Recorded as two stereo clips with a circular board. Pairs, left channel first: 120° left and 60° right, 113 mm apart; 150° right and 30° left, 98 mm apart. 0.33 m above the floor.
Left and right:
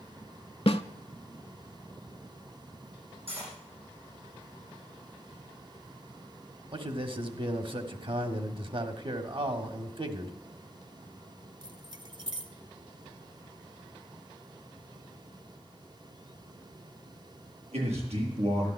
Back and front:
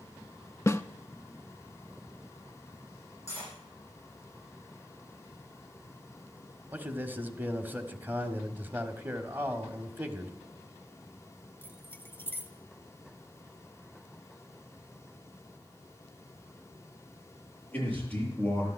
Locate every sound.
0.7 s a snare drum: 150° left, 0.7 m
3.3 s cutlery clinking: 90° right, 8 m
6.7 s a man speaking: 35° right, 1.5 m
11.6 s keys jangling: 85° right, 1.3 m
17.7 s a man speaking: 80° right, 7.5 m